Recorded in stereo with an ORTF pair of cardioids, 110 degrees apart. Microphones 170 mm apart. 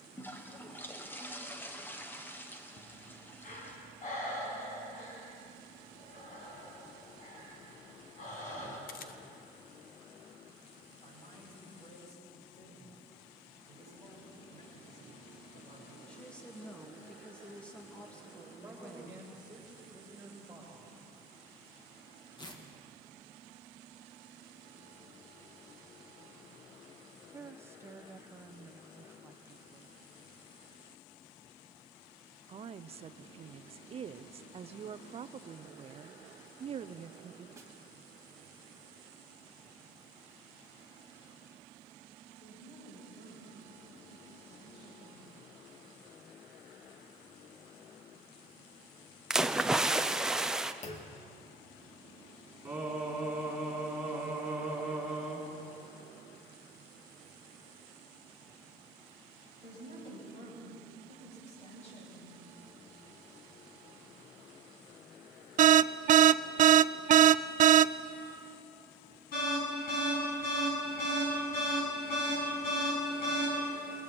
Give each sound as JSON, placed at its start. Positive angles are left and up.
{"t": 0.2, "sound": "a toilet flushing", "azimuth_deg": 10, "distance_m": 1.5}
{"t": 2.8, "sound": "breathing", "azimuth_deg": 50, "distance_m": 5.5}
{"t": 8.9, "sound": "a camera shutter", "azimuth_deg": 60, "distance_m": 1.1}
{"t": 11.0, "sound": "a man speaking", "azimuth_deg": 45, "distance_m": 8.5}
{"t": 16.1, "sound": "a woman speaking", "azimuth_deg": 5, "distance_m": 3.0}
{"t": 18.6, "sound": "a man speaking", "azimuth_deg": -10, "distance_m": 7.0}
{"t": 22.4, "sound": "tearing paper", "azimuth_deg": 25, "distance_m": 2.5}
{"t": 27.3, "sound": "a woman speaking", "azimuth_deg": -15, "distance_m": 1.2}
{"t": 32.5, "sound": "a woman speaking", "azimuth_deg": -35, "distance_m": 0.8}
{"t": 37.6, "sound": "a snare drum", "azimuth_deg": -20, "distance_m": 2.5}
{"t": 42.4, "sound": "a woman speaking", "azimuth_deg": 35, "distance_m": 8.5}
{"t": 49.3, "sound": "a splash", "azimuth_deg": -5, "distance_m": 0.8}
{"t": 50.8, "sound": "a clunk", "azimuth_deg": 40, "distance_m": 2.0}
{"t": 52.6, "sound": "singing", "azimuth_deg": -5, "distance_m": 5.0}
{"t": 59.6, "sound": "a woman speaking", "azimuth_deg": 40, "distance_m": 9.5}
{"t": 65.6, "sound": "an alarm", "azimuth_deg": -50, "distance_m": 0.5}
{"t": 69.3, "sound": "an alarm", "azimuth_deg": 60, "distance_m": 10.0}